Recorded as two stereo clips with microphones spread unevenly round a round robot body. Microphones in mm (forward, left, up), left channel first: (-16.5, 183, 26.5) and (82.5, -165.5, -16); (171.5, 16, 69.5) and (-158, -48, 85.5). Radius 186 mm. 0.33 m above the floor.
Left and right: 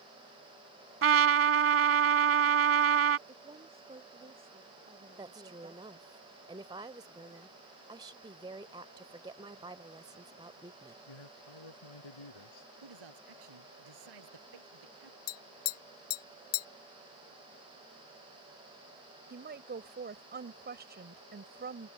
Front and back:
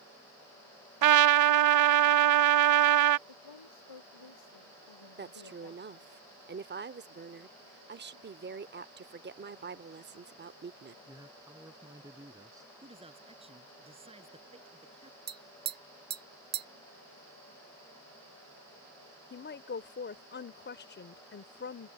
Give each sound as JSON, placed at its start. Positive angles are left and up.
{"t": 1.0, "sound": "a trumpet", "azimuth_deg": -130}
{"t": 3.3, "sound": "a woman speaking", "azimuth_deg": 0}
{"t": 5.2, "sound": "a woman speaking", "azimuth_deg": -135}
{"t": 11.1, "sound": "a man speaking", "azimuth_deg": 110}
{"t": 12.8, "sound": "a man speaking", "azimuth_deg": -95}
{"t": 15.3, "sound": "tapping", "azimuth_deg": 125}
{"t": 19.3, "sound": "a woman speaking", "azimuth_deg": -30}